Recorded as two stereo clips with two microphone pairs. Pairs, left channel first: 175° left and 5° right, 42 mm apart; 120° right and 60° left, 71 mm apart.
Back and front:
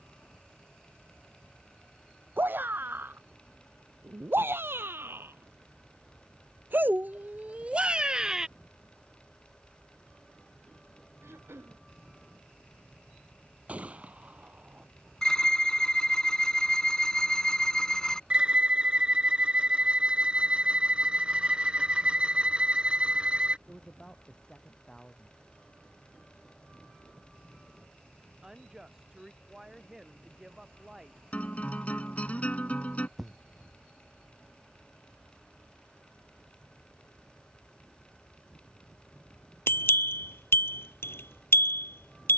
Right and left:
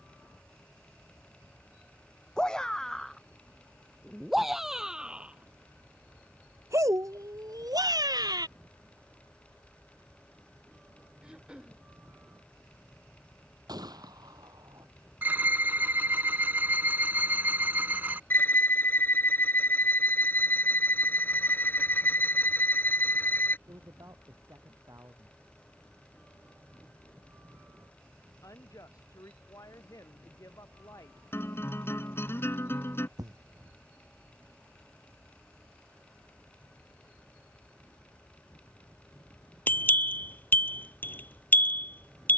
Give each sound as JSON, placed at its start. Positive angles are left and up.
{"t": 2.4, "sound": "a shout", "azimuth_deg": -40}
{"t": 11.2, "sound": "throat clearing", "azimuth_deg": -20}
{"t": 13.7, "sound": "a gunshot", "azimuth_deg": 50}
{"t": 15.2, "sound": "a violin", "azimuth_deg": 110}
{"t": 18.3, "sound": "a violin", "azimuth_deg": -70}
{"t": 23.7, "sound": "a man speaking", "azimuth_deg": 100}
{"t": 28.4, "sound": "a woman speaking", "azimuth_deg": -85}
{"t": 31.3, "sound": "a guitar", "azimuth_deg": -155}
{"t": 33.2, "sound": "an explosion", "azimuth_deg": 85}
{"t": 39.7, "sound": "a bell", "azimuth_deg": 180}